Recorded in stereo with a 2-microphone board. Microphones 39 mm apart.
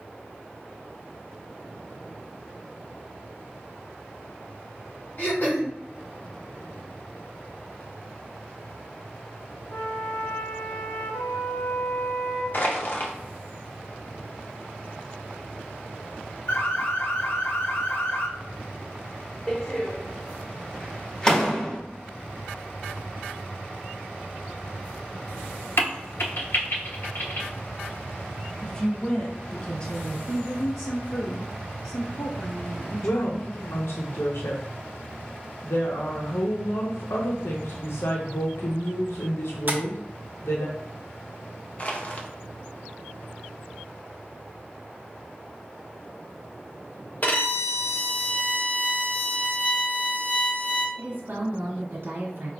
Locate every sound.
5.2 s throat clearing: 45° left (ahead or behind), 1.2 m
9.7 s a flute: 65° left (ahead or behind), 0.6 m
12.5 s crushing: 50° left (ahead or behind), 0.7 m
16.5 s an alarm: 75° left (ahead or behind), 0.6 m
19.5 s a door slam: 20° left (ahead or behind), 0.9 m
25.8 s a crack: 70° left (ahead or behind), 0.7 m
28.6 s a woman speaking: 30° left (ahead or behind), 1.2 m
30.3 s a woman speaking: 65° left (ahead or behind), 0.5 m
33.0 s a woman speaking: 85° left, 0.7 m
39.7 s tapping: 50° right (ahead or behind), 0.9 m
41.8 s crushing: 35° left (ahead or behind), 0.5 m
47.2 s a violin: 45° left (ahead or behind), 0.7 m
51.0 s a woman speaking: 70° right (ahead or behind), 1.4 m